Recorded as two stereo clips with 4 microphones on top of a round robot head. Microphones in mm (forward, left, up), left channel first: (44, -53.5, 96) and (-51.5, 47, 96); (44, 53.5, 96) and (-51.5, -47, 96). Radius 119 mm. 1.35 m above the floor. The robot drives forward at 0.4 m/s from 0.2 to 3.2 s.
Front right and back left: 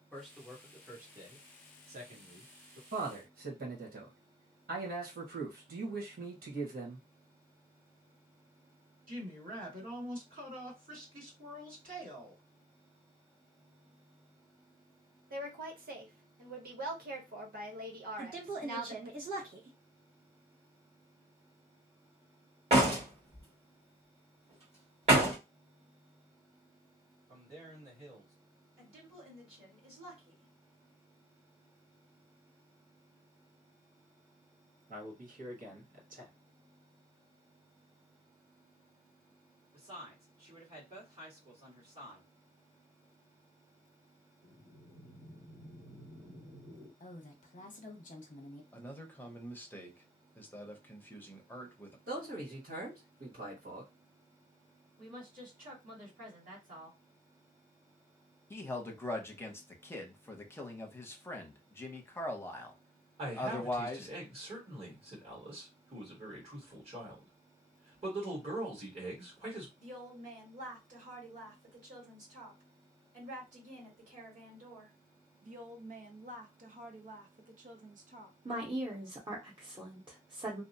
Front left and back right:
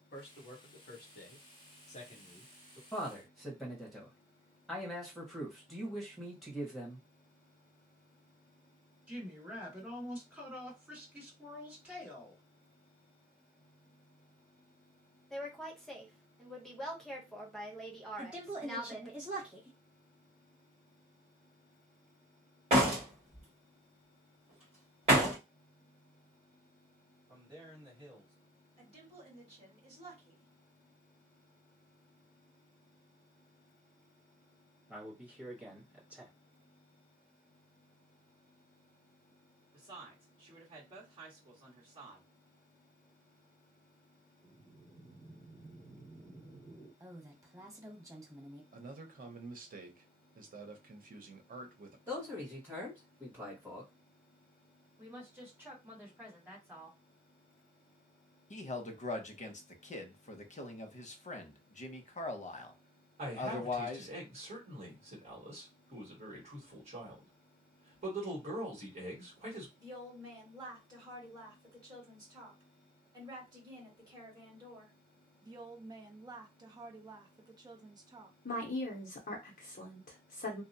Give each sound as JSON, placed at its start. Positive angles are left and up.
{"t": 0.1, "sound": "a man speaking", "azimuth_deg": 40, "distance_m": 0.9}
{"t": 2.9, "sound": "a man speaking", "azimuth_deg": 130, "distance_m": 1.1}
{"t": 9.1, "sound": "a woman speaking", "azimuth_deg": 145, "distance_m": 1.9}
{"t": 15.3, "sound": "a woman speaking", "azimuth_deg": 135, "distance_m": 1.0}
{"t": 18.2, "sound": "a woman speaking", "azimuth_deg": 145, "distance_m": 1.3}
{"t": 22.7, "sound": "a door slam", "azimuth_deg": 180, "distance_m": 1.8}
{"t": 27.3, "sound": "a man speaking", "azimuth_deg": 170, "distance_m": 1.7}
{"t": 28.8, "sound": "a woman speaking", "azimuth_deg": 180, "distance_m": 1.8}
{"t": 34.9, "sound": "a man speaking", "azimuth_deg": 145, "distance_m": 1.4}
{"t": 39.7, "sound": "a woman speaking", "azimuth_deg": 175, "distance_m": 1.6}
{"t": 44.4, "sound": "breathing", "azimuth_deg": 150, "distance_m": 1.1}
{"t": 47.0, "sound": "a woman speaking", "azimuth_deg": -65, "distance_m": 0.9}
{"t": 48.7, "sound": "a man speaking", "azimuth_deg": -120, "distance_m": 0.8}
{"t": 52.1, "sound": "a man speaking", "azimuth_deg": 150, "distance_m": 1.4}
{"t": 55.0, "sound": "a woman speaking", "azimuth_deg": 150, "distance_m": 1.9}
{"t": 58.5, "sound": "a man speaking", "azimuth_deg": 25, "distance_m": 0.7}
{"t": 63.2, "sound": "a man speaking", "azimuth_deg": 180, "distance_m": 1.6}
{"t": 69.8, "sound": "a woman speaking", "azimuth_deg": 165, "distance_m": 1.7}
{"t": 75.4, "sound": "a woman speaking", "azimuth_deg": 165, "distance_m": 0.7}
{"t": 78.5, "sound": "a woman speaking", "azimuth_deg": 70, "distance_m": 0.6}